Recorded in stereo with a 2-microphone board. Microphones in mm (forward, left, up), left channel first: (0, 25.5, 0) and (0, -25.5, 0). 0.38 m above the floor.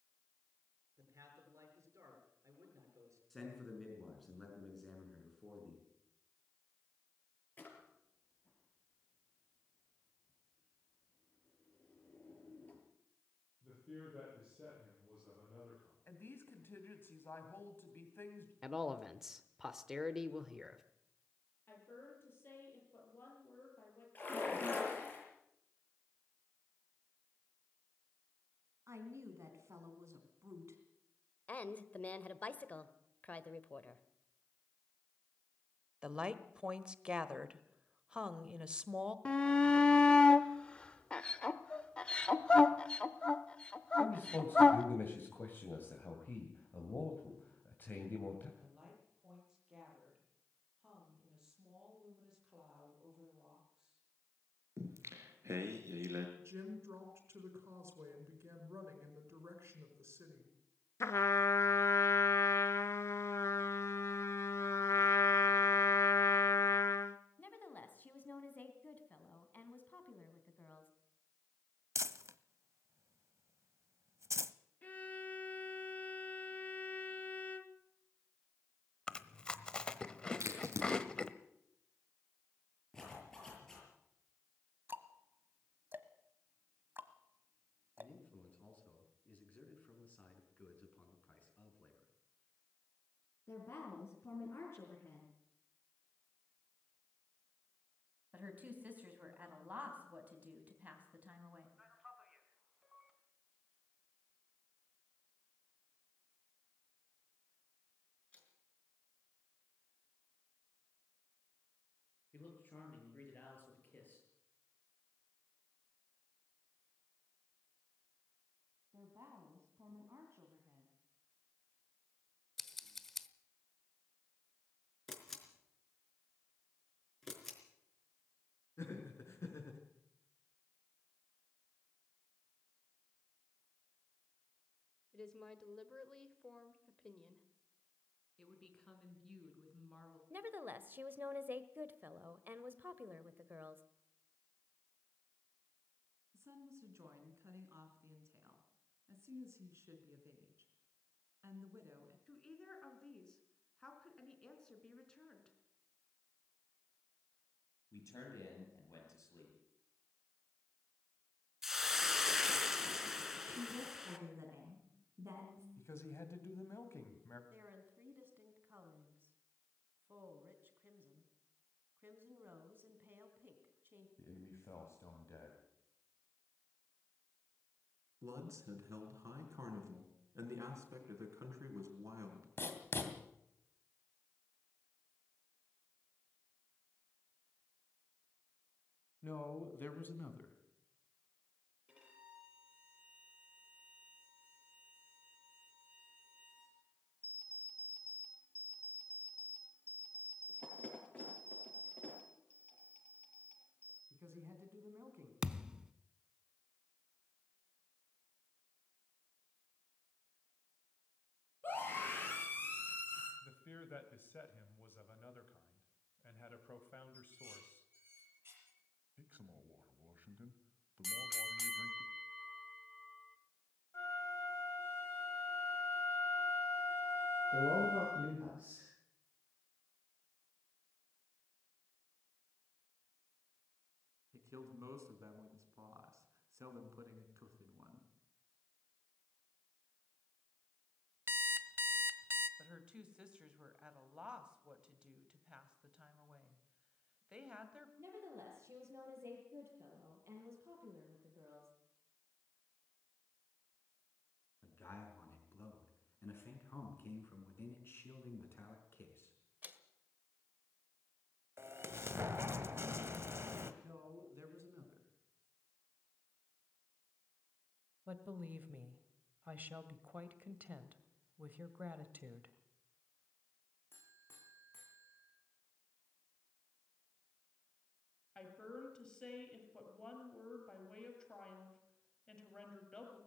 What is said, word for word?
The path of life is dark. I would not go. Send for the midwives and let them examine her before thee. The fear that beset him was of another kind. And these contingencies I hold to be things... At all events, posterity will hear of. I've heard to say if but one word by which... I knew that fellow was a brute. And the man had a bicycle, cried the reporter. The light points gathered, hung in a small... What response to Gilgamesh's question as to how he, a mortal, attained immortality? The light points gathered, hung in a small luminous cloud over the rocks. Hey, jag gillar. Jim dropped to the causeway and began running in the direction of the city. Nevertheless, she was known as a good fellow and was popular with the girls. Also is exerted from the side of goods upon the price of labor. Their bows form an arch overhead. But her two sisters were at a loss what to do to pass the time away. He looked charming and greeted Alice with a kiss. Their bows form an arch overhead. It is my deliberately formed opinion. It would become imbued with marvel. Nevertheless, she was known as a good fellow and was popular with the girls. The son was to join cutting off the entail as soon as he should be of age, and the widow... To either of these, how could any answer be returned? We turned in and went to sleep. He worked for the living. That's... Because he had to do the milking. Mer- they are in three distinct colorings. Full, rich crimson, crimson rose, and pale pink. Change- the enemy fell stone dead. Floods had held high carnival, and the aspect of the country was wild. No, there was another. Because he had to do the milking. The fear that beset him was of another kind, and had a profounder source. Take some more water, Washington. The more water you drink, the... They were all about Newhouse. He killed most of them with his paws, seldom putting a tooth in one. But her two sisters were at a loss what to do to pass the time away. They had their... Nevertheless, she was known as a good fellow and was popular with the girls. A dial on it glowed, and a faint hum came from within its shielding metallic case. No, there was another. But believe me, I shall be quite content with your gratitude. I burn to say if but one word by way of triumph, and to render double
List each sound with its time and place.
1.0 s a man speaking: 80° right, 7.5 m
3.3 s a man speaking: centre (ahead or behind), 5 m
7.6 s a drawer: 35° left (ahead or behind), 4 m
13.6 s a man speaking: centre (ahead or behind), 9.5 m
16.1 s a woman speaking: 45° left (ahead or behind), 2.5 m
18.6 s a man speaking: 5° right (ahead or behind), 1.0 m
21.7 s a woman speaking: 45° left (ahead or behind), 8 m
24.1 s a splash: 35° left (ahead or behind), 7.5 m
28.9 s a woman speaking: 65° right (ahead or behind), 4 m
31.5 s a woman speaking: 30° left (ahead or behind), 1.2 m
36.0 s a woman speaking: 15° right (ahead or behind), 1.2 m
39.2 s a shout: 20° left (ahead or behind), 0.9 m
44.0 s a man speaking: 40° left (ahead or behind), 2.5 m
48.6 s a woman speaking: 15° right (ahead or behind), 9 m
54.8 s singing: 65° right (ahead or behind), 3 m
56.4 s a woman speaking: 55° right (ahead or behind), 4.5 m
61.0 s a trumpet: 65° left (ahead or behind), 1.0 m
67.4 s a woman speaking: 35° left (ahead or behind), 2.5 m
72.0 s crumpling: 65° right (ahead or behind), 0.6 m
74.8 s a violin: 30° left (ahead or behind), 1.2 m
79.1 s chewing: 15° left (ahead or behind), 1.1 m
80.4 s a crack: 70° right (ahead or behind), 4.5 m
82.9 s a zipper: 10° left (ahead or behind), 7 m
84.9 s ticking: 40° right (ahead or behind), 1.2 m
88.0 s a man speaking: 35° left (ahead or behind), 4.5 m
93.5 s a woman speaking: 55° left (ahead or behind), 5 m
98.3 s a woman speaking: 30° right (ahead or behind), 3 m
101.8 s a man speaking: 10° right (ahead or behind), 4 m
108.3 s a man speaking: 25° left (ahead or behind), 6 m
112.3 s a man speaking: 35° left (ahead or behind), 9 m
118.9 s a woman speaking: 65° right (ahead or behind), 3 m
122.6 s scissors: 5° left (ahead or behind), 1.0 m
125.1 s a camera shutter: 10° left (ahead or behind), 4 m
128.8 s laughter: 60° left (ahead or behind), 5 m
135.1 s a woman speaking: 10° left (ahead or behind), 1.7 m
138.4 s a woman speaking: 10° left (ahead or behind), 4.5 m
140.3 s a woman speaking: 40° right (ahead or behind), 1.3 m
146.3 s a woman speaking: 60° right (ahead or behind), 3.5 m
152.3 s a woman speaking: 15° left (ahead or behind), 3.5 m
157.9 s a man speaking: 85° left, 8 m
161.6 s a hiss: 10° right (ahead or behind), 1.8 m
163.4 s a woman speaking: 65° right (ahead or behind), 5 m
165.8 s a man speaking: 60° left (ahead or behind), 3 m
167.5 s a woman speaking: 40° right (ahead or behind), 3.5 m
174.2 s a man speaking: 65° left (ahead or behind), 2.5 m
178.2 s a man speaking: 75° right (ahead or behind), 4.5 m
182.6 s writing: 50° left (ahead or behind), 3 m
189.2 s a man speaking: 40° left (ahead or behind), 2.5 m
191.9 s a violin: 20° right (ahead or behind), 6 m
197.2 s an alarm clock: 30° left (ahead or behind), 5.5 m
204.1 s a man speaking: 55° right (ahead or behind), 3.5 m
205.4 s a thud: 15° right (ahead or behind), 0.7 m
211.6 s a scream: 40° left (ahead or behind), 7.5 m
213.4 s a man speaking: 45° left (ahead or behind), 1.8 m
217.1 s dishes clattering: 50° right (ahead or behind), 7.5 m
219.2 s a man speaking: 35° right (ahead or behind), 1.8 m
221.0 s a bell: 5° right (ahead or behind), 0.6 m
223.9 s a flute: 50° left (ahead or behind), 8 m
227.5 s a man speaking: 20° right (ahead or behind), 6 m
234.3 s a man speaking: 75° right (ahead or behind), 3.5 m
241.3 s an alarm clock: 45° right (ahead or behind), 1.1 m
242.6 s a woman speaking: 20° right (ahead or behind), 2.5 m
248.0 s a woman speaking: 60° right (ahead or behind), 8 m
254.6 s a man speaking: 50° left (ahead or behind), 5 m
259.6 s a man speaking: 35° right (ahead or behind), 1.8 m
261.6 s an explosion: 55° right (ahead or behind), 1.7 m
263.8 s a man speaking: 65° right (ahead or behind), 4 m
268.1 s a woman speaking: 35° right (ahead or behind), 1.7 m
273.9 s a buzzer: 45° left (ahead or behind), 8 m
278.4 s a woman speaking: 20° left (ahead or behind), 6.5 m